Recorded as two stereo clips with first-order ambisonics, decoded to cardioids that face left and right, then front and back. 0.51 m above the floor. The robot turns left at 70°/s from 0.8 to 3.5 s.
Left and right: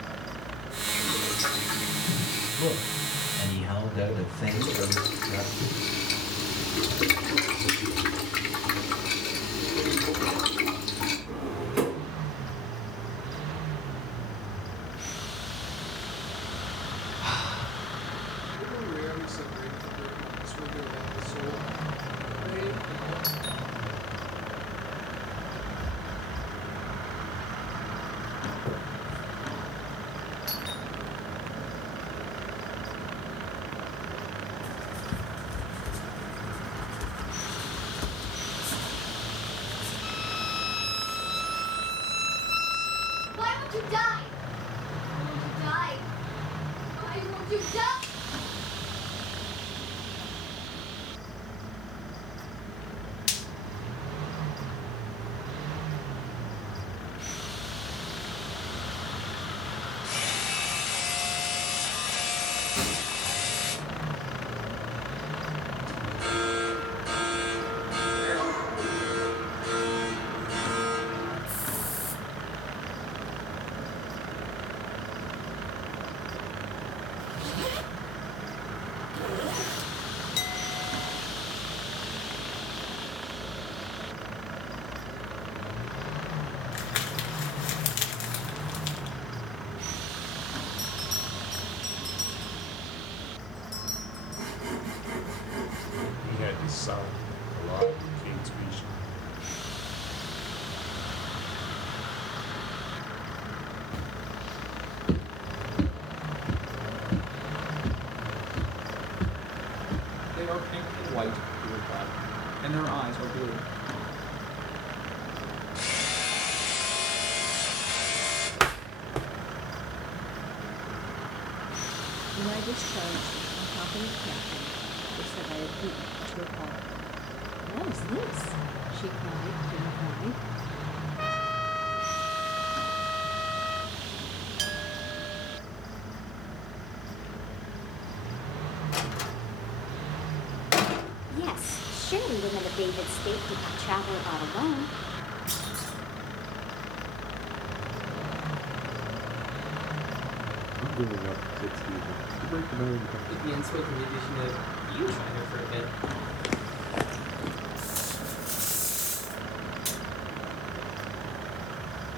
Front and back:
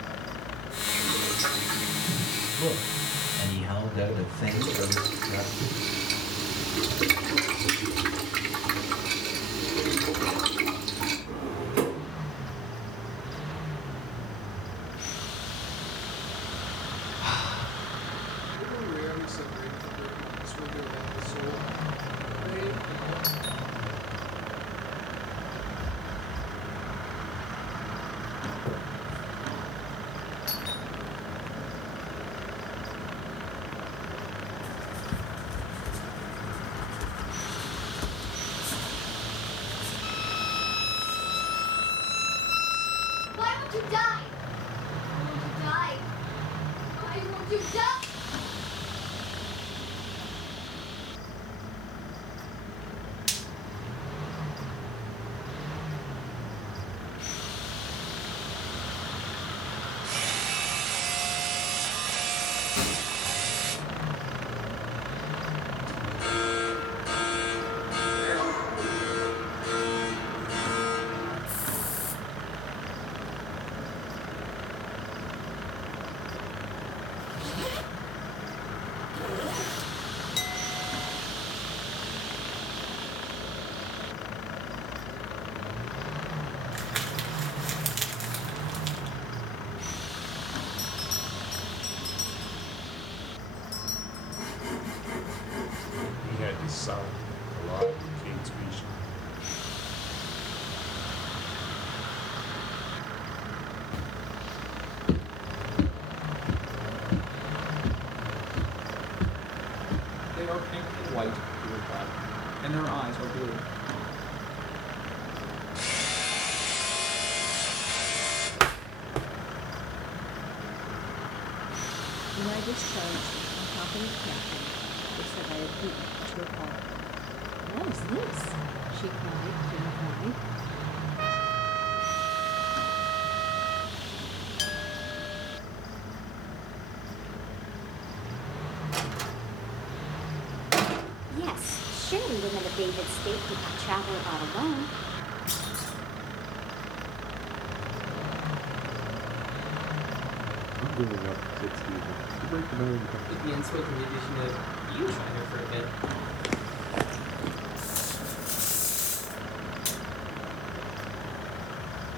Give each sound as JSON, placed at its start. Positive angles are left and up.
{"t": 0.9, "sound": "boiling", "azimuth_deg": -175, "distance_m": 8.5}
{"t": 2.6, "sound": "a man speaking", "azimuth_deg": 80, "distance_m": 3.5}
{"t": 4.5, "sound": "boiling", "azimuth_deg": 130, "distance_m": 2.5}
{"t": 11.3, "sound": "a drawer", "azimuth_deg": -165, "distance_m": 1.6}
{"t": 17.2, "sound": "breathing", "azimuth_deg": 0, "distance_m": 3.5}
{"t": 18.6, "sound": "a man speaking", "azimuth_deg": 15, "distance_m": 7.0}
{"t": 23.2, "sound": "a doorbell", "azimuth_deg": 20, "distance_m": 5.0}
{"t": 25.3, "sound": "running footsteps", "azimuth_deg": 15, "distance_m": 6.0}
{"t": 28.6, "sound": "a finger snap", "azimuth_deg": 45, "distance_m": 3.5}
{"t": 30.5, "sound": "a doorbell", "azimuth_deg": 10, "distance_m": 6.5}
{"t": 34.6, "sound": "writing", "azimuth_deg": 50, "distance_m": 2.5}
{"t": 40.0, "sound": "a violin", "azimuth_deg": 15, "distance_m": 1.5}
{"t": 43.4, "sound": "a shout", "azimuth_deg": -15, "distance_m": 5.5}
{"t": 48.0, "sound": "a clap", "azimuth_deg": 45, "distance_m": 3.5}
{"t": 53.3, "sound": "frying", "azimuth_deg": 100, "distance_m": 1.9}
{"t": 60.0, "sound": "hammering", "azimuth_deg": 140, "distance_m": 2.5}
{"t": 62.8, "sound": "a gunshot", "azimuth_deg": 5, "distance_m": 9.0}
{"t": 65.9, "sound": "an alarm", "azimuth_deg": -20, "distance_m": 5.5}
{"t": 71.5, "sound": "a hiss", "azimuth_deg": 5, "distance_m": 1.3}
{"t": 77.2, "sound": "a zipper", "azimuth_deg": -85, "distance_m": 2.5}
{"t": 80.4, "sound": "a clink", "azimuth_deg": 60, "distance_m": 1.0}
{"t": 86.7, "sound": "crumpling", "azimuth_deg": 105, "distance_m": 1.7}
{"t": 90.8, "sound": "a bell", "azimuth_deg": 20, "distance_m": 6.0}
{"t": 94.4, "sound": "sawing", "azimuth_deg": -40, "distance_m": 3.0}
{"t": 96.2, "sound": "a man speaking", "azimuth_deg": 70, "distance_m": 1.7}
{"t": 97.8, "sound": "a cowbell", "azimuth_deg": -90, "distance_m": 1.0}
{"t": 103.9, "sound": "footsteps", "azimuth_deg": 10, "distance_m": 3.0}
{"t": 110.4, "sound": "a man speaking", "azimuth_deg": -90, "distance_m": 1.5}
{"t": 115.8, "sound": "hammering", "azimuth_deg": 55, "distance_m": 2.5}
{"t": 118.6, "sound": "a door slam", "azimuth_deg": -160, "distance_m": 0.8}
{"t": 122.4, "sound": "a woman speaking", "azimuth_deg": -25, "distance_m": 1.0}
{"t": 127.7, "sound": "a woman speaking", "azimuth_deg": 165, "distance_m": 0.9}
{"t": 131.2, "sound": "a trumpet", "azimuth_deg": 175, "distance_m": 0.6}
{"t": 134.6, "sound": "a clink", "azimuth_deg": -45, "distance_m": 0.6}
{"t": 138.9, "sound": "a door slam", "azimuth_deg": 115, "distance_m": 1.6}
{"t": 141.3, "sound": "a woman speaking", "azimuth_deg": 120, "distance_m": 1.1}
{"t": 145.5, "sound": "a clunk", "azimuth_deg": -10, "distance_m": 5.0}
{"t": 150.8, "sound": "a man speaking", "azimuth_deg": -165, "distance_m": 0.8}
{"t": 153.3, "sound": "a man speaking", "azimuth_deg": 35, "distance_m": 4.5}
{"t": 156.0, "sound": "footsteps", "azimuth_deg": 35, "distance_m": 0.7}
{"t": 157.8, "sound": "tape being pulled", "azimuth_deg": -10, "distance_m": 8.0}